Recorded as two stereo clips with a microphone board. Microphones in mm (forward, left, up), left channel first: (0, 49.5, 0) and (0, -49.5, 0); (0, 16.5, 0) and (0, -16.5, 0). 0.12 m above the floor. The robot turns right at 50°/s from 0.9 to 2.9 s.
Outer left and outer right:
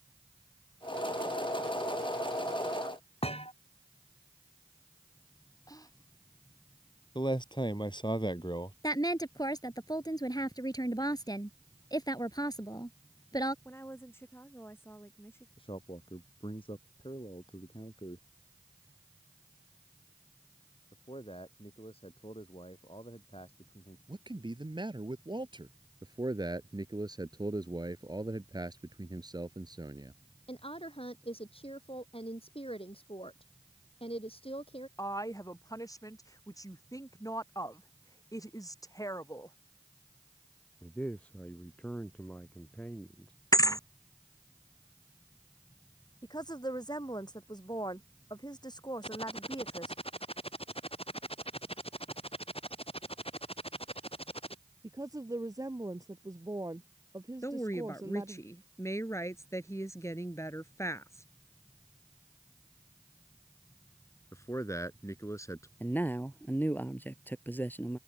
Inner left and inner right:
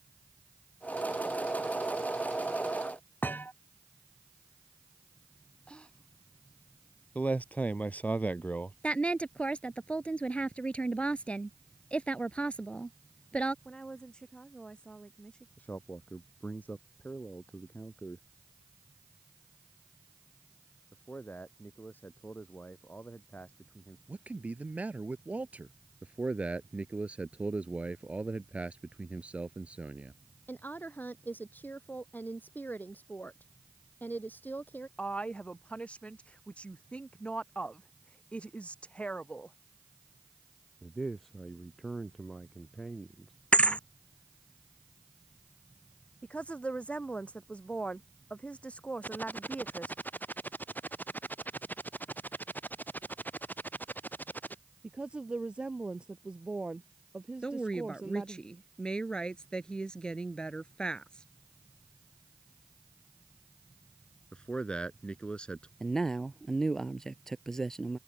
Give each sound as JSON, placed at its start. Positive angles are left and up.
{"t": 3.2, "sound": "a thud", "side_deg": 85}
{"t": 5.7, "sound": "whispering", "side_deg": 40}
{"t": 7.2, "sound": "a man speaking", "side_deg": 50}
{"t": 8.8, "sound": "a woman speaking", "side_deg": 40}
{"t": 13.7, "sound": "a woman speaking", "side_deg": 25}
{"t": 15.6, "sound": "a man speaking", "side_deg": 65}
{"t": 20.9, "sound": "a man speaking", "side_deg": 75}
{"t": 24.1, "sound": "a man speaking", "side_deg": -55}
{"t": 26.0, "sound": "a man speaking", "side_deg": -45}
{"t": 30.5, "sound": "a woman speaking", "side_deg": 70}
{"t": 35.0, "sound": "a woman speaking", "side_deg": 35}
{"t": 40.8, "sound": "a man speaking", "side_deg": 15}
{"t": 43.5, "sound": "a thud", "side_deg": 35}
{"t": 46.2, "sound": "a woman speaking", "side_deg": 45}
{"t": 49.0, "sound": "typing on a keyboard", "side_deg": 75}
{"t": 54.8, "sound": "a woman speaking", "side_deg": -35}
{"t": 57.4, "sound": "a woman speaking", "side_deg": 30}
{"t": 64.3, "sound": "a man speaking", "side_deg": 30}
{"t": 65.8, "sound": "a man speaking", "side_deg": 20}